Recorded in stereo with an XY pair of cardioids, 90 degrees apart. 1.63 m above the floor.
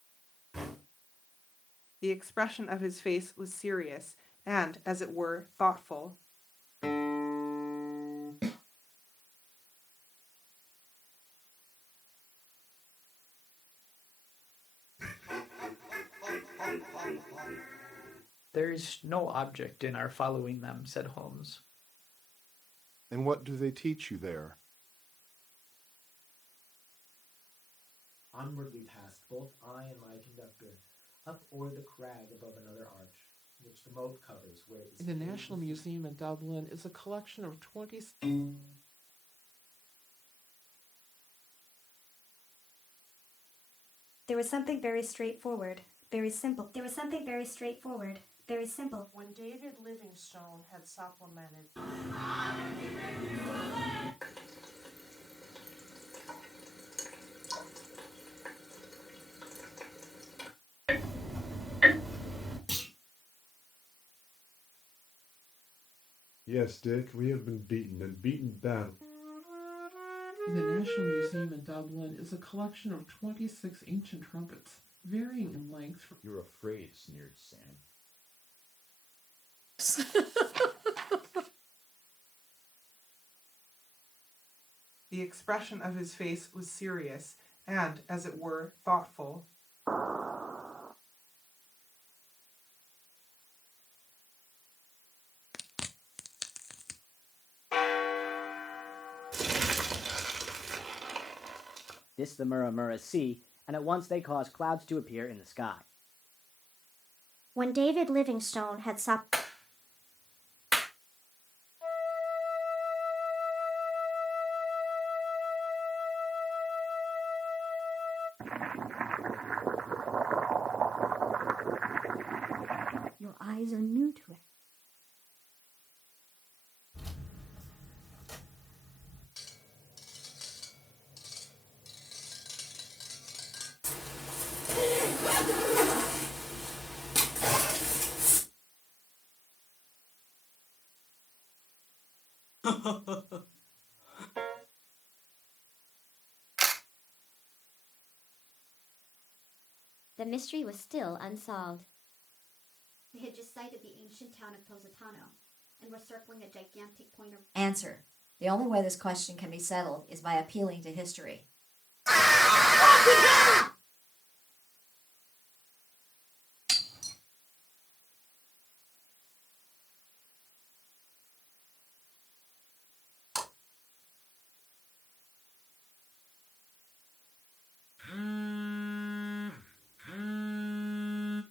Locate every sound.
0.5 s knocking: 20° right, 4 m
2.0 s a woman speaking: 25° left, 1.4 m
6.8 s a guitar: 15° left, 1.9 m
8.4 s a snare drum: 30° right, 4.5 m
15.0 s laughter: 10° left, 5 m
18.5 s a man speaking: 65° left, 1.2 m
23.1 s a man speaking: 35° right, 0.6 m
28.3 s a man speaking: 5° right, 3.5 m
35.0 s a woman speaking: 25° right, 1.2 m
38.2 s a piano: 40° left, 2.5 m
44.3 s a woman speaking: 55° left, 2.0 m
46.7 s a woman speaking: 5° right, 5 m
49.1 s a woman speaking: 25° right, 4 m
51.8 s singing: 5° right, 7.5 m
54.2 s a running tap: 10° left, 3.5 m
60.9 s ticking: 25° right, 3.5 m
62.7 s a clunk: straight ahead, 4.5 m
66.5 s a man speaking: 65° left, 1.0 m
69.0 s a flute: 15° right, 0.7 m
70.5 s a woman speaking: 5° left, 7 m
76.2 s a man speaking: 15° left, 1.3 m
79.8 s a giggle: 45° right, 0.8 m
85.1 s a woman speaking: straight ahead, 4 m
89.9 s an explosion: 30° right, 0.5 m
95.5 s chewing: 20° left, 0.6 m
97.7 s a bell: 60° left, 0.7 m
99.3 s crumpling: 45° right, 2 m
102.2 s a man speaking: 45° left, 0.5 m
107.6 s a woman speaking: 25° right, 0.9 m
109.3 s a clap: straight ahead, 6.5 m
111.8 s a flute: 45° left, 0.7 m
118.4 s boiling: 45° right, 0.5 m
123.2 s a woman speaking: 50° right, 0.5 m
126.9 s keys jangling: straight ahead, 4 m
129.4 s a clink: 45° left, 2.5 m
133.8 s a zipper: 15° left, 3 m
137.4 s a zipper: 5° left, 7.5 m
142.6 s laughter: 65° left, 1.4 m
144.4 s a piano: 45° right, 0.6 m
146.6 s a camera shutter: 40° right, 1.5 m
150.2 s a woman speaking: 65° left, 1.0 m
153.1 s a woman speaking: 20° right, 7 m
157.6 s a woman speaking: 20° right, 2.5 m
162.1 s a scream: 5° right, 2.5 m
166.7 s breaking glass: 25° right, 4.5 m
173.3 s a splash: 25° right, 3.5 m
178.0 s a phone buzzing: 5° right, 1.7 m